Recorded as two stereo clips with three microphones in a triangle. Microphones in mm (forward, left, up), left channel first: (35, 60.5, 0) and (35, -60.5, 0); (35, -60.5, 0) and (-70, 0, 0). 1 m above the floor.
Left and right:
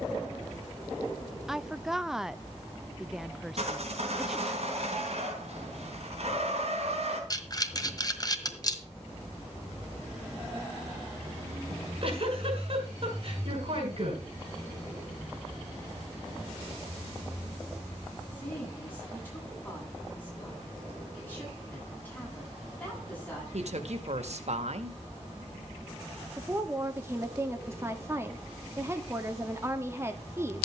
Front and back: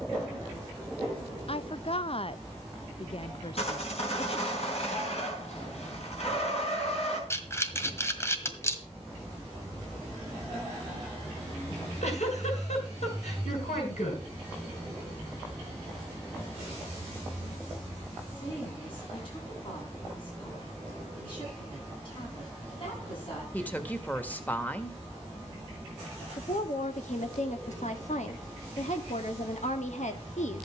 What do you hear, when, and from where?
1.5 s a woman speaking: 5° right, 0.6 m
3.6 s sawing: 60° right, 4.5 m
7.3 s breathing: 35° left, 1.5 m
11.7 s a giggle: 45° right, 6 m
18.3 s a woman speaking: 15° left, 9 m
23.5 s a woman speaking: 105° right, 1.7 m
26.4 s a woman speaking: 20° right, 1.7 m